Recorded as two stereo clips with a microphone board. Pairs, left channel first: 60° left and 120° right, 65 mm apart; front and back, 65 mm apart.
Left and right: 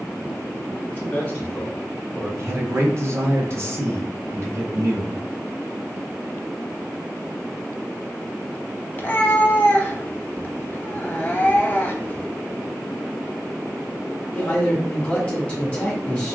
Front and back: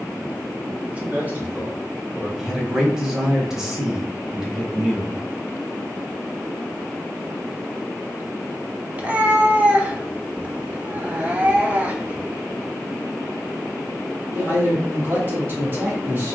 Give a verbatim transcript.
That's the thought. He had a great desire to see and to get new. He either neglected to attack these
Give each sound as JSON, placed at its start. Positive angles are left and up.
{"t": 0.9, "sound": "a man speaking", "azimuth_deg": 120, "distance_m": 2.0}
{"t": 2.4, "sound": "a man speaking", "azimuth_deg": -105, "distance_m": 1.6}
{"t": 8.9, "sound": "a cat meowing", "azimuth_deg": 120, "distance_m": 0.7}
{"t": 14.3, "sound": "a man speaking", "azimuth_deg": 130, "distance_m": 2.5}